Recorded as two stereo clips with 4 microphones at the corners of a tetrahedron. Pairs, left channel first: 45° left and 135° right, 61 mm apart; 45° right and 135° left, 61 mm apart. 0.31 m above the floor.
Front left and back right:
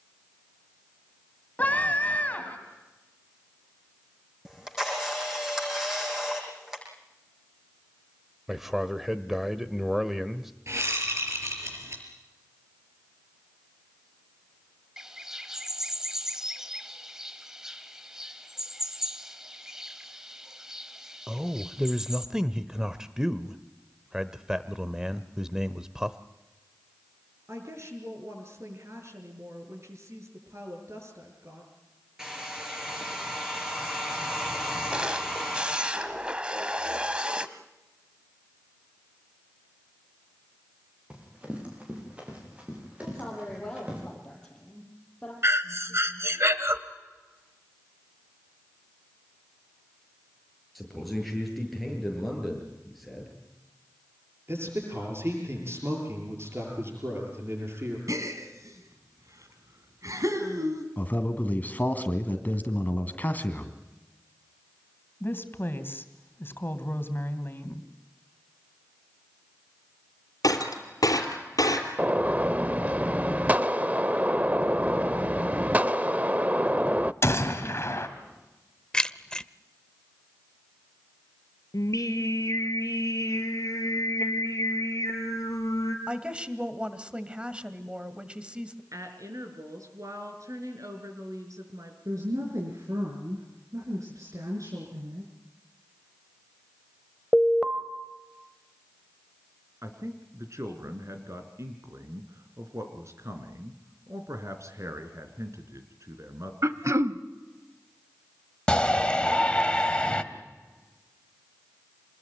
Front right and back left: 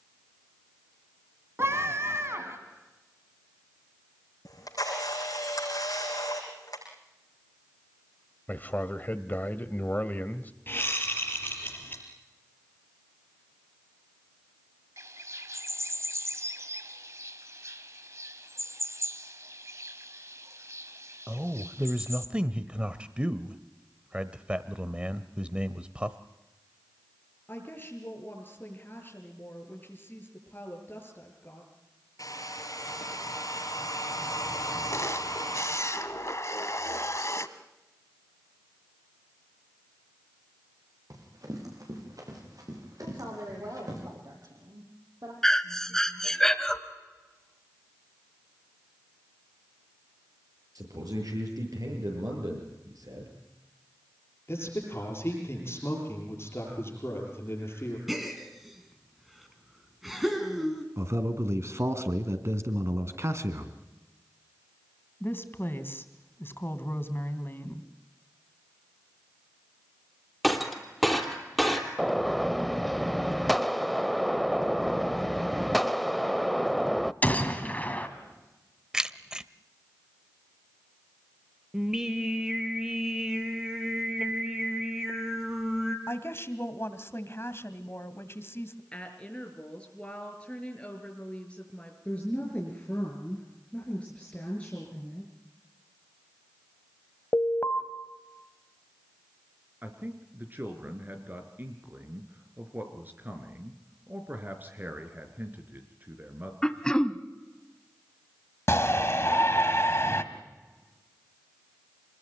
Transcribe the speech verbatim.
My father had died at New Orleans. "Oh, there is nothing he cannot do," cried the fat little man, whose name was Puff. "I guess she won't want to sling hash anymore when she sees the pile of dust I've got." That's all very well, replied D'Artagnan, but I... "Supposing she is detained in London," he said. "It's because he thinks smoking would stop his growth and interfere." Othello believes falsely that Desdemona loves Cassio. This place is called Rosemary Lane. I guess she won't want to sling hash anymore when she sees them at intervals while turning over the leaves of my... There's nothing firm, nothing substantial in it. I think the children had got inkling of what was coming, or perhaps Harry had hinted it to their mother.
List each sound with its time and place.
1.6 s a scream: 105° left, 2 m
4.5 s a camera shutter: 55° right, 6.5 m
8.5 s a man speaking: 55° right, 1.1 m
10.7 s a whoosh: 100° right, 5 m
15.0 s a bird: 145° left, 1.5 m
21.3 s a man speaking: 160° left, 0.9 m
27.5 s a woman speaking: 100° right, 6.5 m
32.2 s a hair dryer: 55° right, 5.5 m
34.9 s a camera shutter: 65° right, 1.1 m
41.1 s running footsteps: 155° left, 9 m
43.0 s a woman speaking: 120° left, 8.5 m
45.4 s breathing: 125° right, 1.2 m
50.8 s a man speaking: 135° left, 8 m
54.5 s a man speaking: 90° right, 8 m
58.1 s a gasp: 135° right, 3 m
61.0 s a man speaking: 105° left, 2.5 m
65.2 s a woman speaking: straight ahead, 2.5 m
70.4 s breaking glass: 45° left, 3 m
72.0 s a gunshot: 130° right, 0.5 m
77.2 s a gunshot: 15° left, 1.9 m
78.9 s keys jangling: 85° left, 0.6 m
81.7 s singing: 55° left, 2.5 m
86.1 s a woman speaking: 70° right, 1.9 m
88.9 s a woman speaking: 115° right, 4.5 m
92.0 s a woman speaking: 115° right, 4 m
97.3 s an alarm: 55° right, 1.1 m
99.8 s a man speaking: 165° right, 3.5 m
106.6 s throat clearing: 120° right, 1.0 m
108.7 s a shout: 25° right, 1.4 m